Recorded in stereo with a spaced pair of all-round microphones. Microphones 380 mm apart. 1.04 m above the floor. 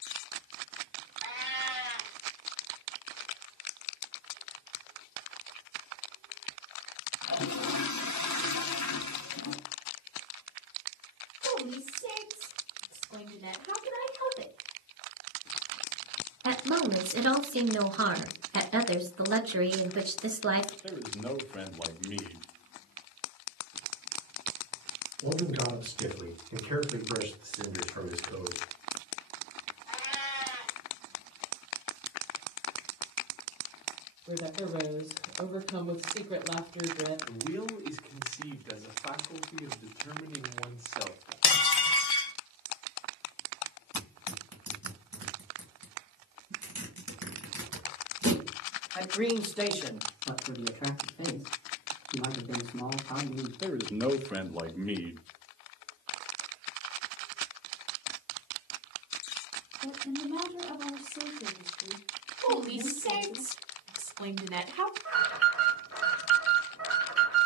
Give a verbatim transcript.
At moments, it all seemed no harm. At others, the luxury in which this life... There is no friend like me. Logan got up stiffly and carefully brushed the cinders from his coat. Rebecca rose, overcome with secret laughter dread. The will is conceived as a faculty of determining oneself. At Green Station. But for the attractive face, he might have been small, probably. There is no friend like me. But in the matter of our safe industry... Holy saints! Exclaimed Annette. How...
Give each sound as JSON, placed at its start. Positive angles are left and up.
{"t": 1.2, "sound": "a cat meowing", "side_deg": -30, "distance_m": 1.1}
{"t": 7.2, "sound": "a toilet flushing", "side_deg": 50, "distance_m": 0.5}
{"t": 11.4, "sound": "a woman speaking", "side_deg": -35, "distance_m": 1.3}
{"t": 16.4, "sound": "a woman speaking", "side_deg": -40, "distance_m": 0.6}
{"t": 20.8, "sound": "a man speaking", "side_deg": 0, "distance_m": 0.6}
{"t": 25.2, "sound": "a man speaking", "side_deg": -50, "distance_m": 2.0}
{"t": 29.9, "sound": "a cat meowing", "side_deg": -10, "distance_m": 1.0}
{"t": 34.3, "sound": "a woman speaking", "side_deg": -15, "distance_m": 0.8}
{"t": 37.2, "sound": "a man speaking", "side_deg": 5, "distance_m": 1.2}
{"t": 41.4, "sound": "dishes clattering", "side_deg": 75, "distance_m": 0.5}
{"t": 43.9, "sound": "tearing paper", "side_deg": -50, "distance_m": 1.4}
{"t": 49.0, "sound": "a man speaking", "side_deg": 0, "distance_m": 1.2}
{"t": 50.2, "sound": "a man speaking", "side_deg": 10, "distance_m": 1.8}
{"t": 53.6, "sound": "a man speaking", "side_deg": -5, "distance_m": 0.5}
{"t": 59.8, "sound": "a woman speaking", "side_deg": -15, "distance_m": 1.5}
{"t": 62.4, "sound": "a woman speaking", "side_deg": -65, "distance_m": 0.6}
{"t": 65.0, "sound": "an alarm", "side_deg": -40, "distance_m": 1.3}